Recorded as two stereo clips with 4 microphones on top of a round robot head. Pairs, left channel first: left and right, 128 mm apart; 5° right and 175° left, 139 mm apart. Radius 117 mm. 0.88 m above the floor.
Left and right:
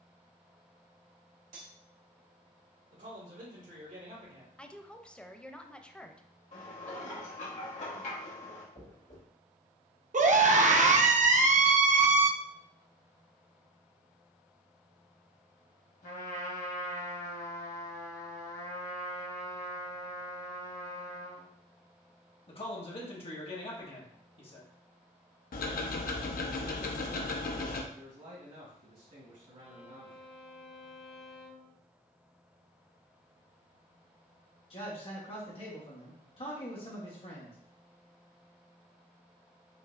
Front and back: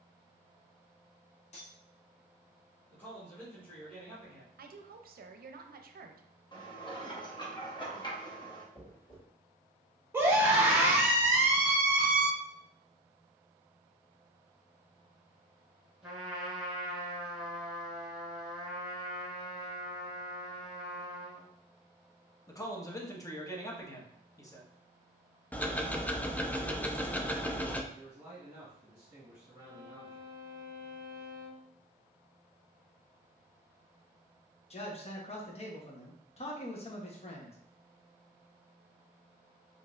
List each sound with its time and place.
1.5 s cutlery clinking: 55° right, 0.7 m
2.9 s a man speaking: 80° right, 2 m
4.6 s a woman speaking: 175° left, 0.6 m
6.5 s dishes clattering: 55° left, 1.1 m
8.8 s a dropped coin: 55° left, 2 m
10.1 s a scream: 110° right, 0.8 m
16.0 s a trumpet: 90° left, 2 m
22.5 s a man speaking: 60° left, 1.2 m
25.5 s ticking: 75° left, 0.5 m
27.9 s a man speaking: 115° right, 1.4 m
29.6 s a violin: 5° right, 1.6 m
34.7 s a man speaking: 40° left, 1.0 m